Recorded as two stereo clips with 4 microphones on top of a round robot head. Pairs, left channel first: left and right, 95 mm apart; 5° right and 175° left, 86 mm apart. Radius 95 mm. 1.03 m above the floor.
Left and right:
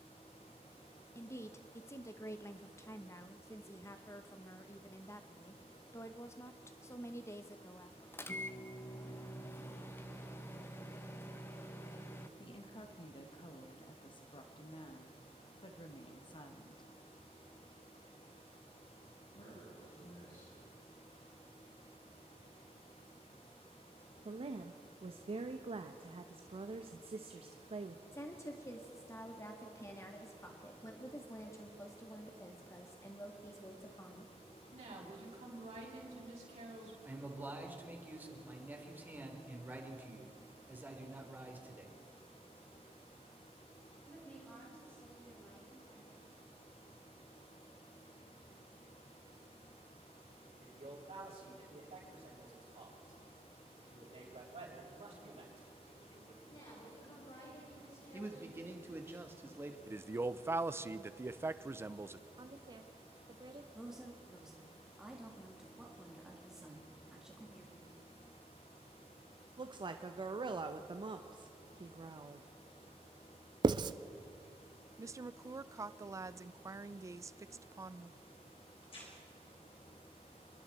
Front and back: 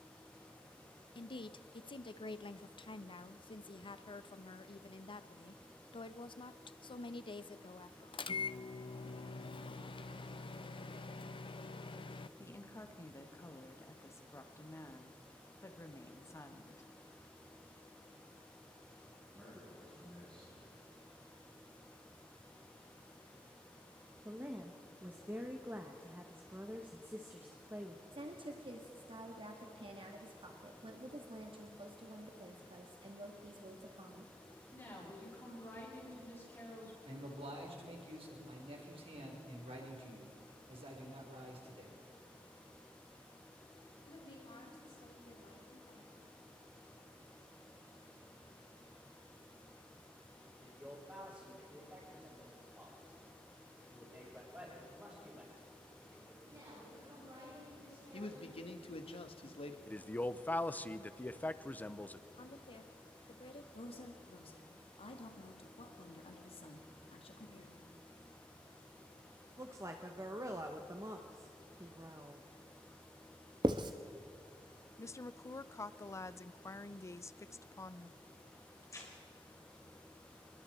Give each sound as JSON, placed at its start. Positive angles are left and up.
{"t": 1.1, "sound": "a woman speaking", "azimuth_deg": 25, "distance_m": 0.9}
{"t": 8.1, "sound": "a microwave", "azimuth_deg": 20, "distance_m": 0.8}
{"t": 12.4, "sound": "a woman speaking", "azimuth_deg": 50, "distance_m": 2.0}
{"t": 19.3, "sound": "a man speaking", "azimuth_deg": 75, "distance_m": 8.5}
{"t": 24.2, "sound": "a woman speaking", "azimuth_deg": -115, "distance_m": 1.1}
{"t": 28.1, "sound": "a woman speaking", "azimuth_deg": 150, "distance_m": 2.0}
{"t": 34.7, "sound": "a woman speaking", "azimuth_deg": -75, "distance_m": 6.5}
{"t": 37.0, "sound": "a man speaking", "azimuth_deg": -160, "distance_m": 4.0}
{"t": 44.0, "sound": "a woman speaking", "azimuth_deg": 15, "distance_m": 8.5}
{"t": 50.6, "sound": "a man speaking", "azimuth_deg": -110, "distance_m": 6.5}
{"t": 56.5, "sound": "a woman speaking", "azimuth_deg": 120, "distance_m": 7.0}
{"t": 58.1, "sound": "a man speaking", "azimuth_deg": -20, "distance_m": 1.6}
{"t": 59.9, "sound": "a man speaking", "azimuth_deg": -55, "distance_m": 0.9}
{"t": 62.4, "sound": "a woman speaking", "azimuth_deg": -40, "distance_m": 1.6}
{"t": 63.7, "sound": "a woman speaking", "azimuth_deg": -5, "distance_m": 2.0}
{"t": 69.6, "sound": "a woman speaking", "azimuth_deg": -130, "distance_m": 1.0}
{"t": 73.6, "sound": "writing", "azimuth_deg": -130, "distance_m": 0.5}
{"t": 75.0, "sound": "a woman speaking", "azimuth_deg": -45, "distance_m": 0.6}
{"t": 78.8, "sound": "tearing paper", "azimuth_deg": 50, "distance_m": 4.0}